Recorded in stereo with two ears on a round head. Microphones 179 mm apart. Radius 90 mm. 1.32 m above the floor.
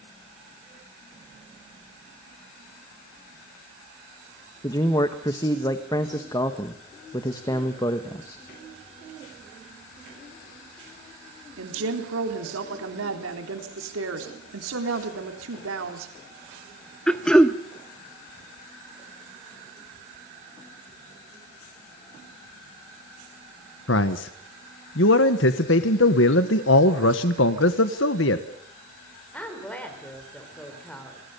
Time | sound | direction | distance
4.6 | a man speaking | 20° left (ahead or behind) | 1.3 m
11.6 | a woman speaking | 70° right (ahead or behind) | 3.5 m
17.1 | throat clearing | 5° left (ahead or behind) | 1.1 m
23.9 | a man speaking | 65° left (ahead or behind) | 1.2 m
29.3 | a woman speaking | 5° left (ahead or behind) | 4 m